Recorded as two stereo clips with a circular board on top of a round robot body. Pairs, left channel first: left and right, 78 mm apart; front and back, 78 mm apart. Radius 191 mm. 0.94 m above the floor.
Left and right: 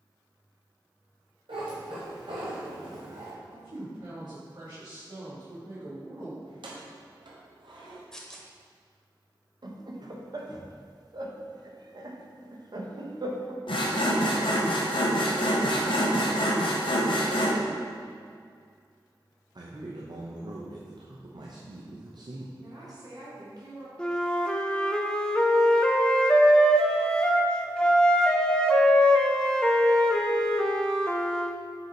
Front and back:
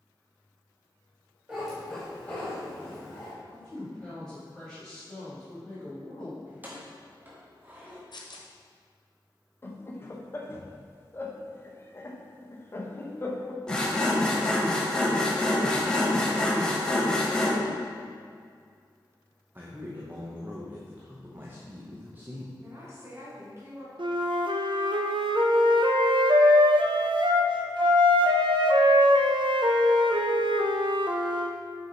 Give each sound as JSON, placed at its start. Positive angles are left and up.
{"t": 1.5, "sound": "a cat meowing", "azimuth_deg": -100, "distance_m": 1.2}
{"t": 3.5, "sound": "a woman speaking", "azimuth_deg": -80, "distance_m": 2.5}
{"t": 6.5, "sound": "keys jangling", "azimuth_deg": -110, "distance_m": 0.9}
{"t": 8.1, "sound": "tearing paper", "azimuth_deg": 10, "distance_m": 1.3}
{"t": 9.6, "sound": "laughter", "azimuth_deg": -60, "distance_m": 1.1}
{"t": 13.7, "sound": "sawing", "azimuth_deg": 80, "distance_m": 0.8}
{"t": 19.6, "sound": "a man speaking", "azimuth_deg": -115, "distance_m": 0.9}
{"t": 22.6, "sound": "a woman speaking", "azimuth_deg": -125, "distance_m": 1.5}
{"t": 24.0, "sound": "a flute", "azimuth_deg": 170, "distance_m": 0.6}